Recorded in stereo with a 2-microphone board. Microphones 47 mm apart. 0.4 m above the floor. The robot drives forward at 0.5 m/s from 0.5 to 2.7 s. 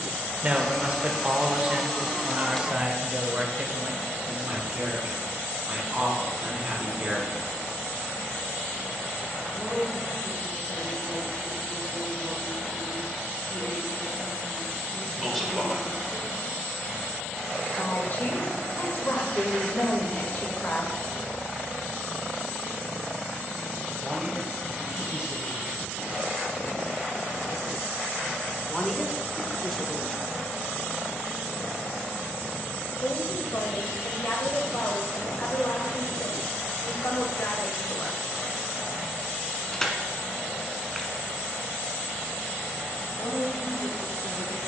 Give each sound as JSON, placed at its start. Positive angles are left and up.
{"t": 0.4, "sound": "a man speaking", "side_deg": -30, "distance_m": 1.1}
{"t": 4.3, "sound": "a man speaking", "side_deg": -35, "distance_m": 3.5}
{"t": 9.5, "sound": "a woman speaking", "side_deg": 60, "distance_m": 2.5}
{"t": 15.2, "sound": "a man speaking", "side_deg": 0, "distance_m": 1.6}
{"t": 17.8, "sound": "a woman speaking", "side_deg": 40, "distance_m": 1.7}
{"t": 24.0, "sound": "a man speaking", "side_deg": -25, "distance_m": 2.0}
{"t": 28.7, "sound": "a man speaking", "side_deg": 5, "distance_m": 0.9}
{"t": 33.0, "sound": "a woman speaking", "side_deg": 50, "distance_m": 1.6}
{"t": 39.7, "sound": "crushing", "side_deg": 10, "distance_m": 1.3}
{"t": 43.2, "sound": "a woman speaking", "side_deg": 75, "distance_m": 4.0}